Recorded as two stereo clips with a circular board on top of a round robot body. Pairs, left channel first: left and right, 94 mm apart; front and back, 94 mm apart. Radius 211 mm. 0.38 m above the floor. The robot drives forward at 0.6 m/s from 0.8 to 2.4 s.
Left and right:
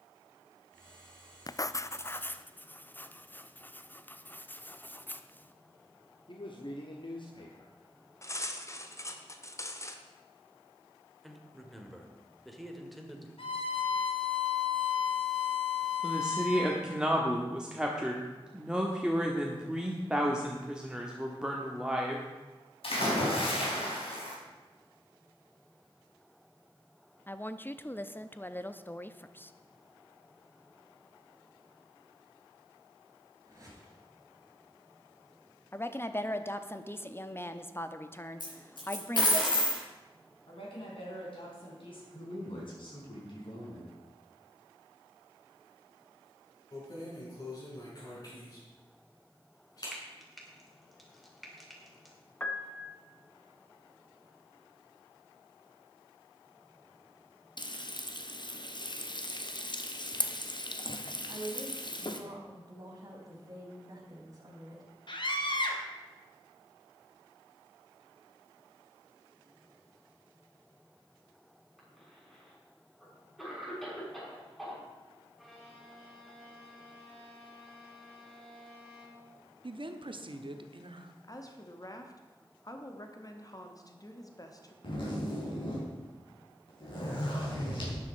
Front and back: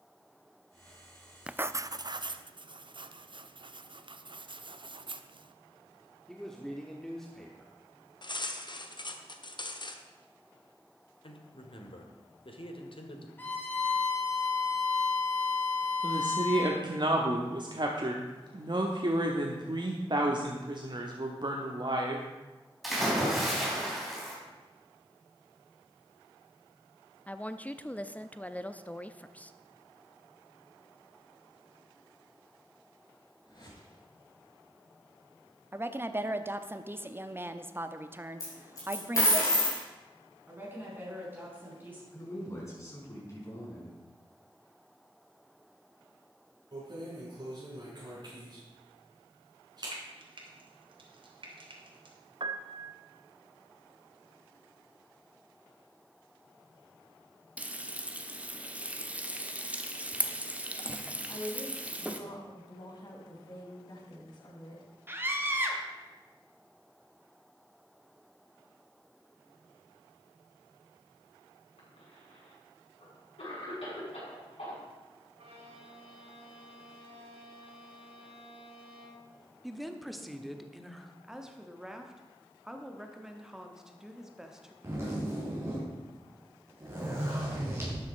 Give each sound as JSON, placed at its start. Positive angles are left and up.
{"t": 1.5, "sound": "writing", "azimuth_deg": 105, "distance_m": 0.5}
{"t": 6.3, "sound": "a man speaking", "azimuth_deg": 85, "distance_m": 1.4}
{"t": 8.2, "sound": "cutlery clinking", "azimuth_deg": 35, "distance_m": 1.2}
{"t": 11.2, "sound": "a man speaking", "azimuth_deg": 0, "distance_m": 2.0}
{"t": 13.4, "sound": "a violin", "azimuth_deg": 70, "distance_m": 2.5}
{"t": 16.0, "sound": "a woman speaking", "azimuth_deg": -170, "distance_m": 1.4}
{"t": 22.8, "sound": "a splash", "azimuth_deg": 90, "distance_m": 4.0}
{"t": 27.3, "sound": "a woman speaking", "azimuth_deg": 55, "distance_m": 0.8}
{"t": 33.4, "sound": "a whoosh", "azimuth_deg": -35, "distance_m": 6.0}
{"t": 35.7, "sound": "a woman speaking", "azimuth_deg": 135, "distance_m": 1.1}
{"t": 38.4, "sound": "a dropped coin", "azimuth_deg": 55, "distance_m": 5.0}
{"t": 40.5, "sound": "a woman speaking", "azimuth_deg": 110, "distance_m": 5.0}
{"t": 42.1, "sound": "a man speaking", "azimuth_deg": 60, "distance_m": 5.5}
{"t": 46.7, "sound": "keys jangling", "azimuth_deg": 135, "distance_m": 5.5}
{"t": 49.9, "sound": "frying", "azimuth_deg": 180, "distance_m": 2.5}
{"t": 52.4, "sound": "a piano", "azimuth_deg": 165, "distance_m": 1.0}
{"t": 57.6, "sound": "frying", "azimuth_deg": 105, "distance_m": 1.4}
{"t": 61.3, "sound": "a woman speaking", "azimuth_deg": -40, "distance_m": 3.5}
{"t": 65.1, "sound": "a scream", "azimuth_deg": 115, "distance_m": 2.5}
{"t": 71.8, "sound": "a cough", "azimuth_deg": 5, "distance_m": 6.5}
{"t": 75.4, "sound": "a violin", "azimuth_deg": 175, "distance_m": 5.5}
{"t": 79.6, "sound": "a woman speaking", "azimuth_deg": -90, "distance_m": 1.3}
{"t": 81.2, "sound": "a woman speaking", "azimuth_deg": 100, "distance_m": 1.5}
{"t": 84.8, "sound": "a zipper", "azimuth_deg": 120, "distance_m": 5.0}